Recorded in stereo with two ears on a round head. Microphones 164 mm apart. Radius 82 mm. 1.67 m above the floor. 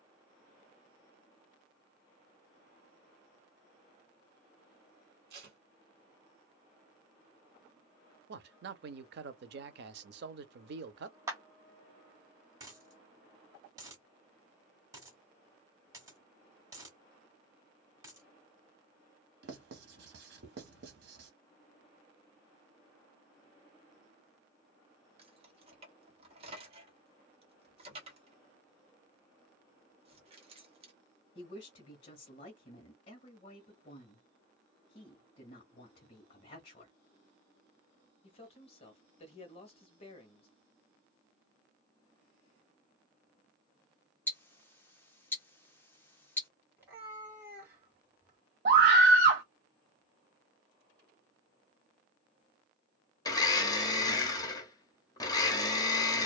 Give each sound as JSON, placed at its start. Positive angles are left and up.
{"t": 5.3, "sound": "tape being pulled", "side_deg": -60, "distance_m": 1.1}
{"t": 8.3, "sound": "a man speaking", "side_deg": -60, "distance_m": 0.5}
{"t": 11.3, "sound": "a clap", "side_deg": -15, "distance_m": 0.8}
{"t": 12.6, "sound": "a dropped coin", "side_deg": -20, "distance_m": 1.6}
{"t": 19.4, "sound": "writing", "side_deg": -65, "distance_m": 0.9}
{"t": 25.2, "sound": "keys jangling", "side_deg": -35, "distance_m": 1.0}
{"t": 31.4, "sound": "a woman speaking", "side_deg": 35, "distance_m": 1.1}
{"t": 38.2, "sound": "a man speaking", "side_deg": 35, "distance_m": 0.9}
{"t": 44.3, "sound": "ticking", "side_deg": 10, "distance_m": 0.8}
{"t": 46.8, "sound": "a cat meowing", "side_deg": -15, "distance_m": 1.4}
{"t": 48.6, "sound": "a scream", "side_deg": -50, "distance_m": 0.9}
{"t": 53.2, "sound": "a blender", "side_deg": 20, "distance_m": 0.6}